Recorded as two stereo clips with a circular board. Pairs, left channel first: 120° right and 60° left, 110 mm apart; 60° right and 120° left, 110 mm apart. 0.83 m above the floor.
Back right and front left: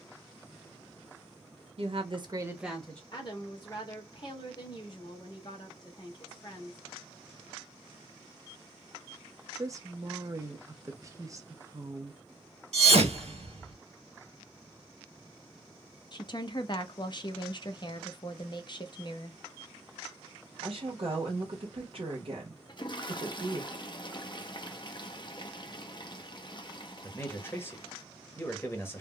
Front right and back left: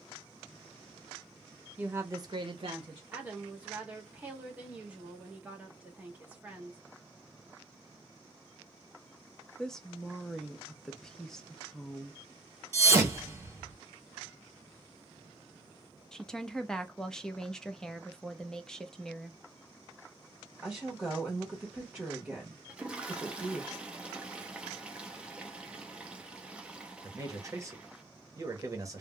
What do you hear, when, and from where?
1.8 s a woman speaking: 45° left, 1.0 m; by 3.0 s 165° left, 1.1 m
3.1 s a woman speaking: 165° right, 1.2 m
9.6 s a woman speaking: 25° left, 0.6 m
12.7 s a thud: 60° left, 0.9 m
16.1 s a woman speaking: 140° right, 0.6 m
20.6 s a woman speaking: 50° left, 1.0 m
22.7 s a toilet flushing: 160° right, 0.6 m
27.0 s a man speaking: 175° left, 1.0 m